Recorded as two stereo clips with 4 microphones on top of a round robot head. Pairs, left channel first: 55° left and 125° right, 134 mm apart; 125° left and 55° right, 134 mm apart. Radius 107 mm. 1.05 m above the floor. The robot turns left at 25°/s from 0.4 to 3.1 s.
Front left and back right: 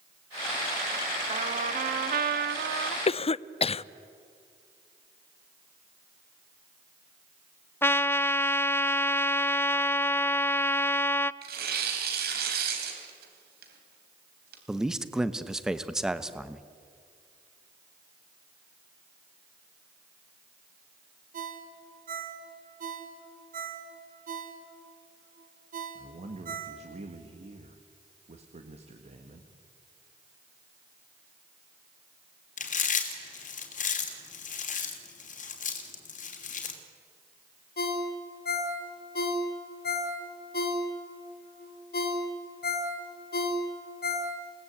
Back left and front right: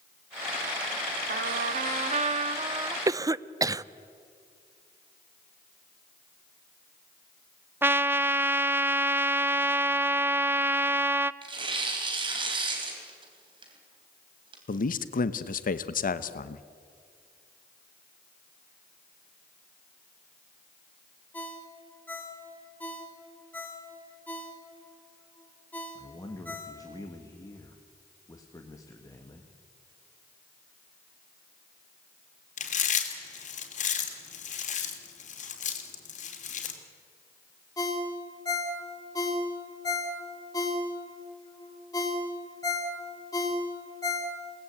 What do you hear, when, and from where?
1.3 s a trumpet: 75° right, 1.1 m; by 3.0 s 120° right, 1.1 m
3.1 s a cough: 10° left, 0.5 m
7.8 s a trumpet: straight ahead, 0.6 m
11.4 s tearing paper: 110° right, 3.5 m
14.7 s a man speaking: 150° left, 1.1 m
21.3 s a ringtone: 155° right, 2.5 m
25.9 s a man speaking: 165° right, 1.9 m
32.6 s chewing: 90° left, 3 m
37.8 s a ringtone: 60° left, 2.5 m